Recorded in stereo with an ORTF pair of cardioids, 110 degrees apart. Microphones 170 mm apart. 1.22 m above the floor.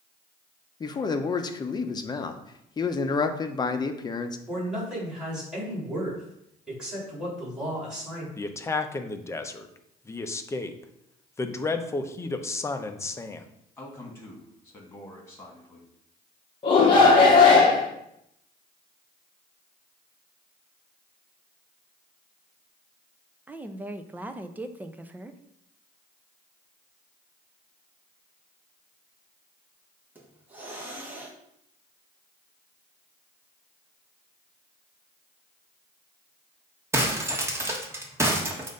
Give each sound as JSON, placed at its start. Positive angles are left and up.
{"t": 0.8, "sound": "a man speaking", "azimuth_deg": 25, "distance_m": 0.8}
{"t": 4.5, "sound": "a man speaking", "azimuth_deg": -5, "distance_m": 4.0}
{"t": 8.4, "sound": "a man speaking", "azimuth_deg": 20, "distance_m": 0.7}
{"t": 13.8, "sound": "a man speaking", "azimuth_deg": 15, "distance_m": 2.5}
{"t": 16.6, "sound": "a shout", "azimuth_deg": 35, "distance_m": 1.0}
{"t": 23.5, "sound": "a woman speaking", "azimuth_deg": -10, "distance_m": 0.6}
{"t": 30.1, "sound": "a hiss", "azimuth_deg": -10, "distance_m": 1.5}
{"t": 36.9, "sound": "breaking glass", "azimuth_deg": -15, "distance_m": 1.4}